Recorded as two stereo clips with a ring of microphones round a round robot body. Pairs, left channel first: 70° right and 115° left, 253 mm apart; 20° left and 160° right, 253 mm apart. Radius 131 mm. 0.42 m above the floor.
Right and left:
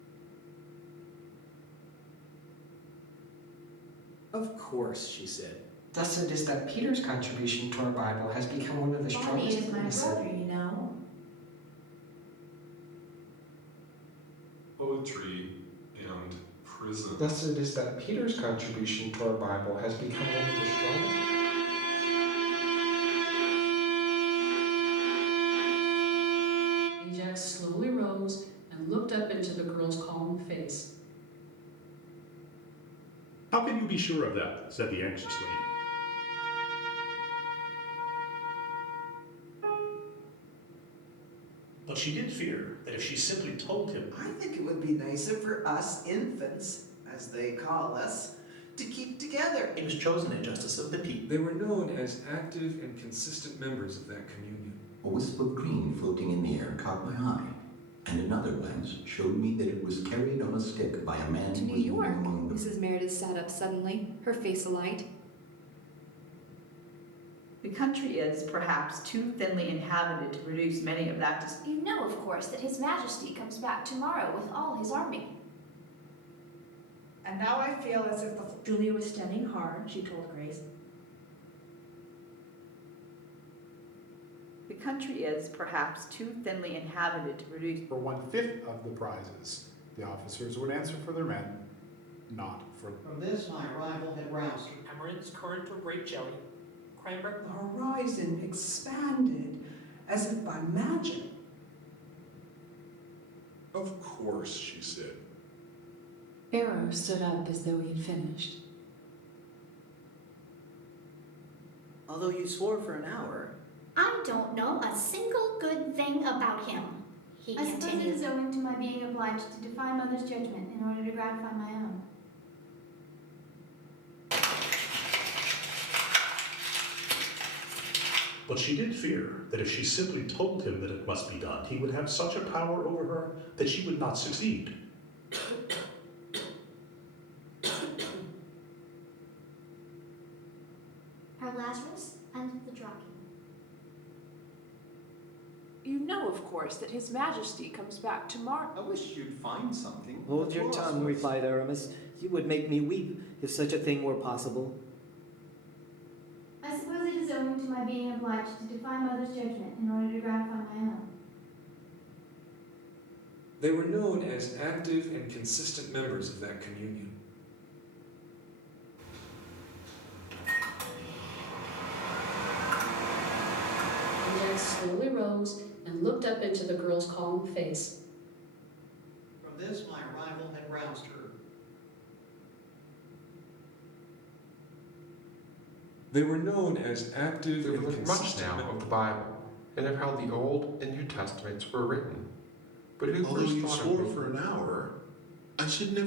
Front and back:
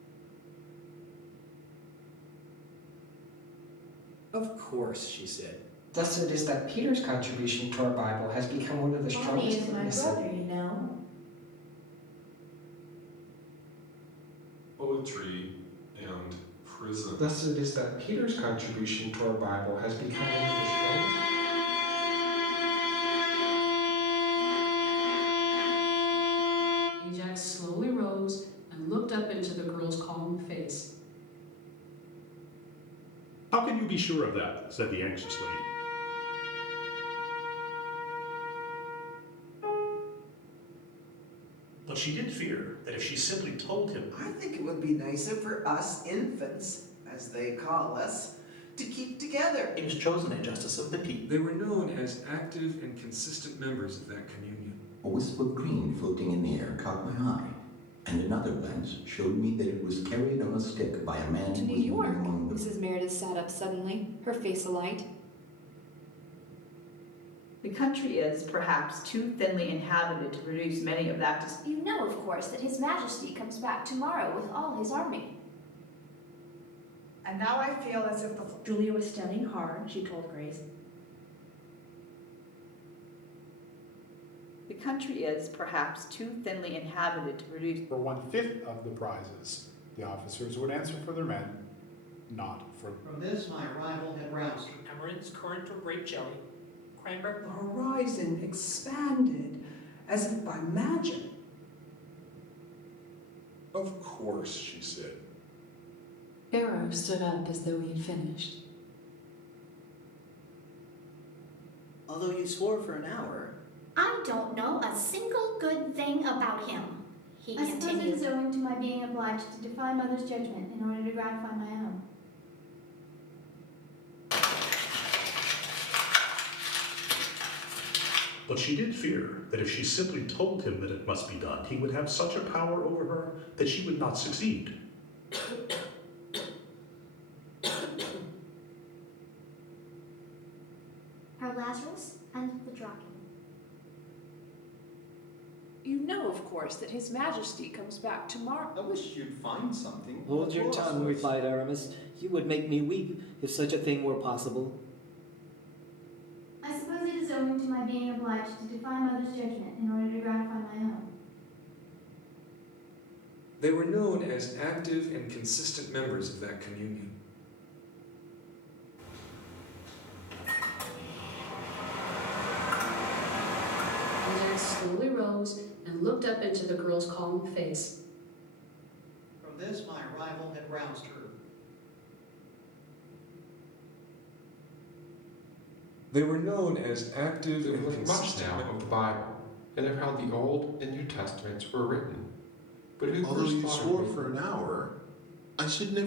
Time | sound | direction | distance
4.3 | a man speaking | 135° right | 1.3 m
5.9 | a man speaking | 130° left | 3 m
9.1 | a woman speaking | 140° left | 3 m
14.8 | a man speaking | 130° left | 3.5 m
17.2 | a man speaking | 175° right | 1.4 m
20.1 | a violin | 75° left | 3 m
27.0 | a woman speaking | 70° left | 3 m
33.5 | a man speaking | 35° right | 1.1 m
35.2 | a trumpet | 110° left | 2.5 m
39.6 | a piano | 75° left | 3 m
41.9 | a man speaking | 170° left | 2 m
44.1 | a woman speaking | 150° left | 2 m
49.8 | a man speaking | 70° left | 2.0 m
51.3 | a man speaking | 165° right | 3 m
55.0 | a man speaking | 125° left | 3 m
61.5 | a woman speaking | 150° left | 1.1 m
67.6 | a woman speaking | 55° left | 3 m
71.6 | a woman speaking | 125° left | 2.5 m
77.2 | a woman speaking | 170° left | 2.5 m
78.7 | a woman speaking | 120° left | 1.5 m
84.7 | a woman speaking | 40° left | 0.9 m
87.9 | a man speaking | 50° left | 1.4 m
93.0 | a man speaking | 175° right | 2.5 m
94.8 | a man speaking | 45° left | 2.5 m
97.4 | a woman speaking | 80° left | 2.5 m
103.7 | a man speaking | 140° left | 1.4 m
106.5 | a woman speaking | 50° left | 2.5 m
112.1 | a man speaking | 35° left | 0.9 m
114.0 | a woman speaking | 160° left | 1.3 m
117.6 | a woman speaking | 130° left | 2.5 m
124.3 | crumpling | 50° left | 1.5 m
128.5 | a man speaking | 45° left | 2.5 m
135.3 | a cough | 85° left | 2 m
141.4 | a woman speaking | 100° left | 3 m
145.8 | a woman speaking | 35° left | 0.8 m
148.8 | a man speaking | 60° left | 2.5 m
150.3 | a man speaking | 175° left | 0.8 m
156.6 | a woman speaking | 165° right | 2.5 m
163.6 | a man speaking | 50° left | 2 m
169.0 | a microwave | 105° left | 2.5 m
174.2 | a woman speaking | 175° left | 2 m
179.4 | a man speaking | 145° left | 3.5 m
186.1 | a man speaking | 105° right | 0.8 m
187.6 | a man speaking | 35° left | 2 m
193.2 | a man speaking | 140° left | 1.1 m